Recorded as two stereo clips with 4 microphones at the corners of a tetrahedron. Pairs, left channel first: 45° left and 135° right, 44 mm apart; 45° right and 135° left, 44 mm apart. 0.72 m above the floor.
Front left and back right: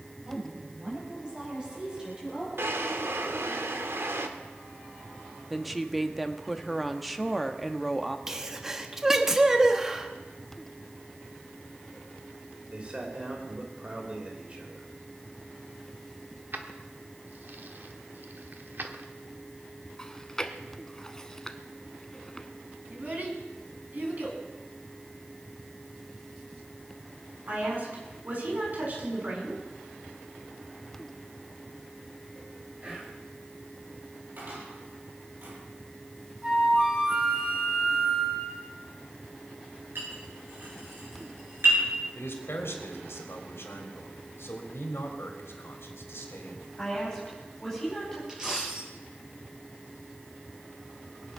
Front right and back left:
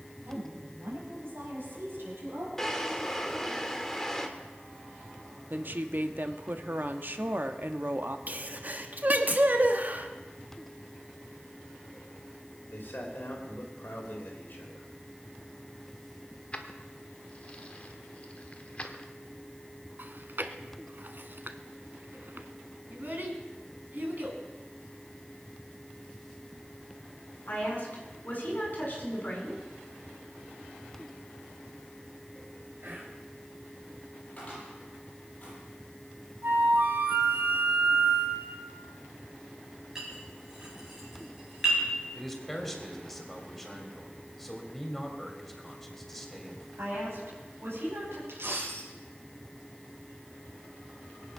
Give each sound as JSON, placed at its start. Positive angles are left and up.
{"t": 0.2, "sound": "a woman speaking", "azimuth_deg": 160, "distance_m": 5.0}
{"t": 2.6, "sound": "a drawer", "azimuth_deg": -125, "distance_m": 1.3}
{"t": 5.5, "sound": "a woman speaking", "azimuth_deg": 140, "distance_m": 1.0}
{"t": 8.3, "sound": "a sneeze", "azimuth_deg": 150, "distance_m": 1.1}
{"t": 12.7, "sound": "a man speaking", "azimuth_deg": -75, "distance_m": 3.5}
{"t": 16.5, "sound": "keys jangling", "azimuth_deg": -100, "distance_m": 1.3}
{"t": 20.0, "sound": "chewing", "azimuth_deg": 115, "distance_m": 1.0}
{"t": 22.9, "sound": "a child speaking", "azimuth_deg": 175, "distance_m": 3.5}
{"t": 27.5, "sound": "a woman speaking", "azimuth_deg": -95, "distance_m": 7.0}
{"t": 32.8, "sound": "whispering", "azimuth_deg": 165, "distance_m": 3.5}
{"t": 34.4, "sound": "a cupboard door", "azimuth_deg": -105, "distance_m": 10.0}
{"t": 36.4, "sound": "a flute", "azimuth_deg": 155, "distance_m": 4.0}
{"t": 40.0, "sound": "a clink", "azimuth_deg": -145, "distance_m": 9.0}
{"t": 42.1, "sound": "a man speaking", "azimuth_deg": 40, "distance_m": 3.0}
{"t": 46.8, "sound": "a woman speaking", "azimuth_deg": 120, "distance_m": 4.5}
{"t": 48.3, "sound": "a dropped coin", "azimuth_deg": 150, "distance_m": 4.5}